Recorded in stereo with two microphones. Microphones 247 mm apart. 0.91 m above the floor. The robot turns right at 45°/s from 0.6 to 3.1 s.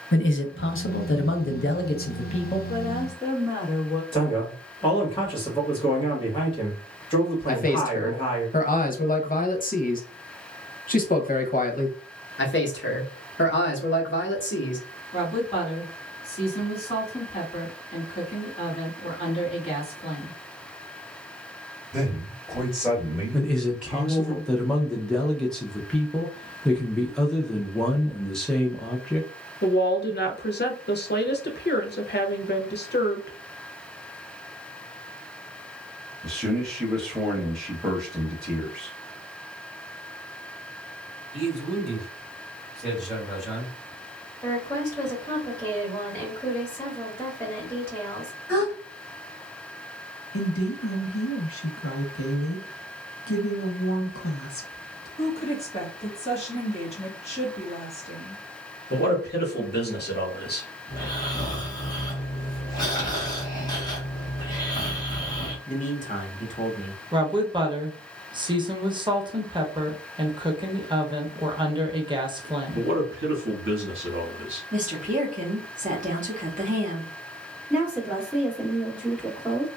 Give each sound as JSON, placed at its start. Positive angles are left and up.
{"t": 0.1, "sound": "a man speaking", "azimuth_deg": 70, "distance_m": 0.6}
{"t": 2.7, "sound": "a woman speaking", "side_deg": -30, "distance_m": 1.4}
{"t": 4.1, "sound": "a man speaking", "side_deg": 20, "distance_m": 1.4}
{"t": 7.5, "sound": "a man speaking", "side_deg": 35, "distance_m": 0.6}
{"t": 12.4, "sound": "a man speaking", "side_deg": 50, "distance_m": 0.9}
{"t": 15.1, "sound": "a woman speaking", "side_deg": 25, "distance_m": 1.7}
{"t": 21.9, "sound": "a man speaking", "side_deg": 5, "distance_m": 1.8}
{"t": 23.3, "sound": "a man speaking", "side_deg": 5, "distance_m": 0.5}
{"t": 29.6, "sound": "a woman speaking", "side_deg": 45, "distance_m": 0.6}
{"t": 36.2, "sound": "a man speaking", "side_deg": -15, "distance_m": 0.6}
{"t": 41.3, "sound": "a man speaking", "side_deg": 0, "distance_m": 1.9}
{"t": 44.4, "sound": "a woman speaking", "side_deg": 10, "distance_m": 1.8}
{"t": 48.5, "sound": "a gasp", "side_deg": -40, "distance_m": 1.2}
{"t": 50.3, "sound": "a woman speaking", "side_deg": 65, "distance_m": 0.7}
{"t": 55.2, "sound": "a woman speaking", "side_deg": 25, "distance_m": 1.4}
{"t": 58.9, "sound": "a man speaking", "side_deg": 40, "distance_m": 1.1}
{"t": 60.9, "sound": "snoring", "side_deg": 15, "distance_m": 1.2}
{"t": 65.7, "sound": "a man speaking", "side_deg": 30, "distance_m": 0.9}
{"t": 67.1, "sound": "a woman speaking", "side_deg": -20, "distance_m": 0.6}
{"t": 72.7, "sound": "a man speaking", "side_deg": -55, "distance_m": 1.1}
{"t": 74.7, "sound": "a woman speaking", "side_deg": -30, "distance_m": 0.9}
{"t": 77.7, "sound": "a woman speaking", "side_deg": -5, "distance_m": 1.8}